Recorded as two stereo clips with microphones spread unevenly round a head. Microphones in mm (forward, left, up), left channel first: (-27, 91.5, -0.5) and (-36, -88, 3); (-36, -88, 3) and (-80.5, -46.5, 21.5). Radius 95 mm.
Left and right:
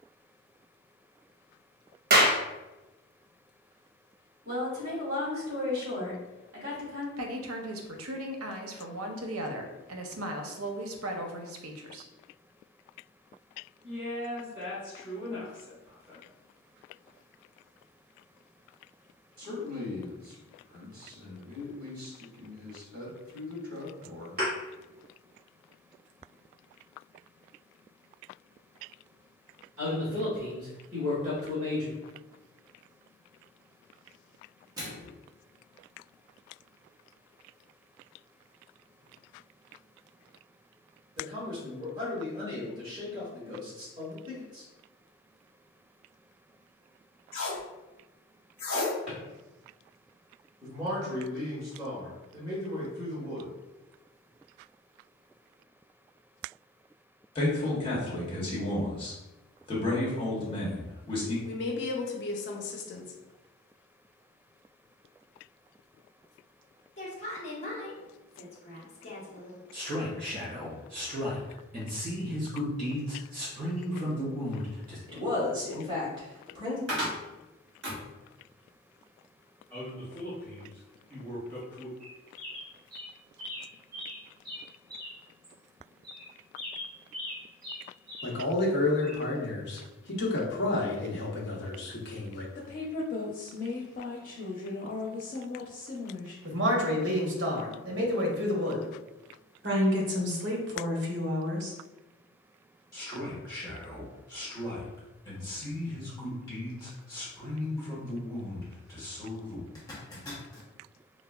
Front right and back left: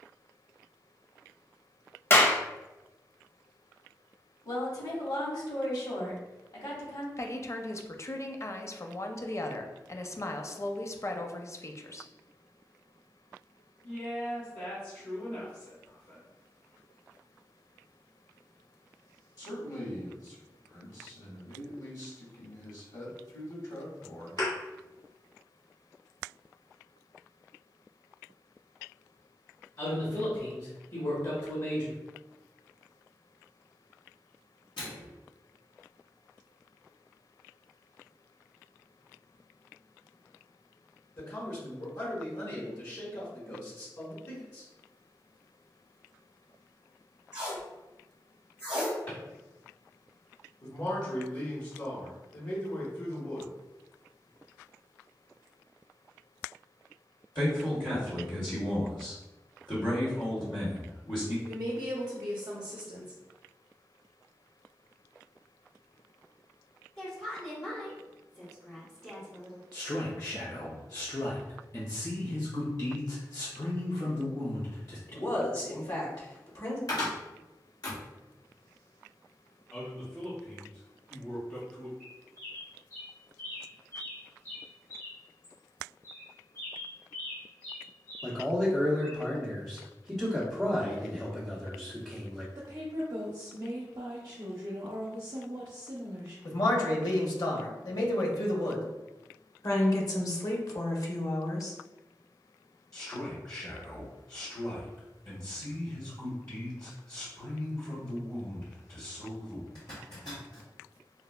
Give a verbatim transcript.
Well, to make a long story short, I got to con- Peggy turned his protruding eyes from one to the other, and a smile slowly spread over his features. Yes, that's true enough, said Moffat. Certainly is, Prince, and immediately sticking his head through the trapdoor. Out in the Philippines, he worked up to a major. The congressmen were utterly unable to shake off the ghosts of the pickets. With Marjorie leading Star, they made their way through the wood. Faithful Catholic as he was, the brave old man was the... We may be able to be of some assistance. There's cotton in mine, says Brass, dancing a little. Strike, Shadow, strike, and see his good deeds springing from the wound. It was, in fact, Prince. Out in the Philippines, he worked up to a... Like all the earlier pioneers, he took a pride in helping others who came later. The paper boats made by children are of a somewhat similar shape. With Marjorie leading Star, they made their way through the wood. Try and get some sleep for a few hours. Strike, Shadow, strike, and see his good deeds springing from the wound to sow the...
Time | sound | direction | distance
2.1 | a clap | 105° right | 0.6 m
4.5 | a woman speaking | 50° right | 1.6 m
7.2 | a woman speaking | 90° right | 0.6 m
13.8 | a woman speaking | 15° right | 1.1 m
19.4 | a man speaking | 45° right | 1.5 m
24.4 | a thud | 50° right | 1.9 m
29.8 | a man speaking | 40° right | 1.4 m
34.8 | a microwave | 20° right | 0.6 m
41.2 | a man speaking | 25° right | 1.3 m
47.3 | tape being pulled | 80° left | 1.0 m
49.1 | a drawer | straight ahead | 1.6 m
50.6 | a man speaking | 20° right | 1.1 m
57.4 | a man speaking | 20° left | 1.1 m
61.5 | a woman speaking | 100° left | 0.7 m
67.0 | a woman speaking | 30° left | 0.9 m
69.7 | a man speaking | 45° right | 1.3 m
75.1 | a woman speaking | 25° right | 1.3 m
76.9 | a cupboard door | 65° right | 1.5 m
79.7 | a man speaking | 10° left | 1.0 m
82.0 | a bird | 25° right | 1.3 m
88.2 | a man speaking | 50° left | 0.9 m
92.5 | a woman speaking | 130° left | 0.6 m
96.5 | a man speaking | 60° right | 1.0 m
99.6 | a woman speaking | 55° right | 0.9 m
102.9 | a man speaking | 15° left | 1.3 m
109.8 | a zipper | 15° left | 0.8 m